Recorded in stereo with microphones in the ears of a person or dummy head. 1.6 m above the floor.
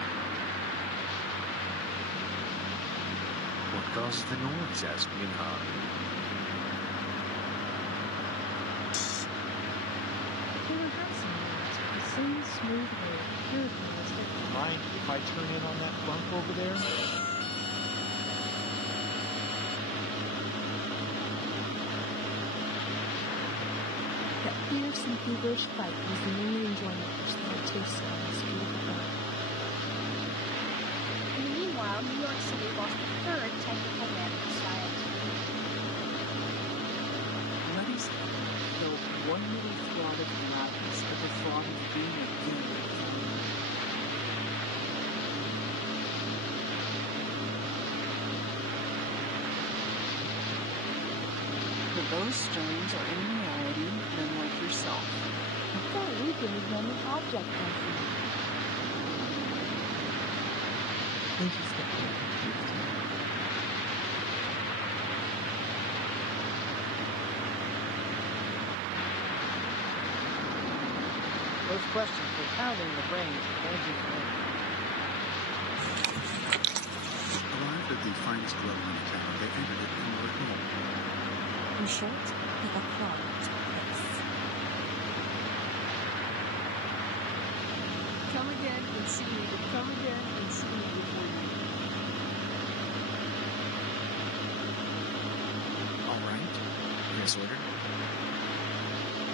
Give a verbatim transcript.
والقاصد انه احساس منها. Mind if I turn in on that bump over there? The fierce and feverish fight was the only enjoyment which they had tasted on this beautiful earth. In the meanwhile, New York City lost the third technical man of society. Letty's felt one little throb of gladness at the thought of being a good father. But those stones are in reality men like yourself. I thought we gave them an object lesson. Thank you, Stephanie. Those questions were pounding in the brains of Angie Flynn. Arrived at the finest dwelling in town, they entered it and were home. In short, like a carved place. Come again and see me, come again and see me before you. All right, Miss Order.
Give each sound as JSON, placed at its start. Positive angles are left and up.
{"t": 3.7, "sound": "a man speaking", "side_deg": -5}
{"t": 8.9, "sound": "snoring", "side_deg": 75}
{"t": 10.7, "sound": "a woman speaking", "side_deg": 55}
{"t": 14.4, "sound": "a man speaking", "side_deg": 15}
{"t": 16.7, "sound": "a violin", "side_deg": 40}
{"t": 24.4, "sound": "a woman speaking", "side_deg": 15}
{"t": 31.3, "sound": "a woman speaking", "side_deg": 5}
{"t": 37.7, "sound": "a woman speaking", "side_deg": 85}
{"t": 52.0, "sound": "a woman speaking", "side_deg": -5}
{"t": 55.9, "sound": "a woman speaking", "side_deg": 10}
{"t": 61.4, "sound": "a woman speaking", "side_deg": 20}
{"t": 71.7, "sound": "a man speaking", "side_deg": 10}
{"t": 75.8, "sound": "chewing", "side_deg": -55}
{"t": 77.5, "sound": "a man speaking", "side_deg": 65}
{"t": 81.8, "sound": "a woman speaking", "side_deg": -50}
{"t": 88.3, "sound": "a woman speaking", "side_deg": -40}
{"t": 89.7, "sound": "a woman speaking", "side_deg": 65}
{"t": 96.1, "sound": "a man speaking", "side_deg": 70}